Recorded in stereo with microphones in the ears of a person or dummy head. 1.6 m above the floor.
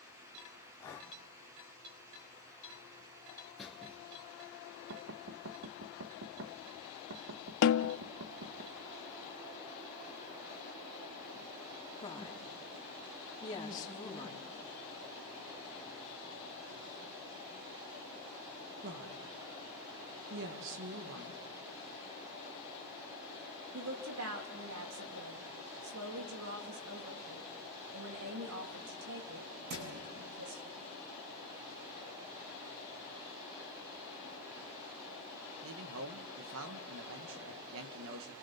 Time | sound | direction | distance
0.8 | breathing | 15° left (ahead or behind) | 1.4 m
3.6 | a squeak | centre (ahead or behind) | 2.5 m
4.9 | knocking | 60° right (ahead or behind) | 1.4 m
7.6 | a snare drum | 65° left (ahead or behind) | 0.7 m
12.0 | a woman speaking | 20° left (ahead or behind) | 4 m
18.8 | a woman speaking | 70° right (ahead or behind) | 2.0 m
23.7 | a woman speaking | 75° right (ahead or behind) | 3 m
29.7 | a thud | 50° right (ahead or behind) | 7 m
35.6 | a man speaking | 75° right (ahead or behind) | 2 m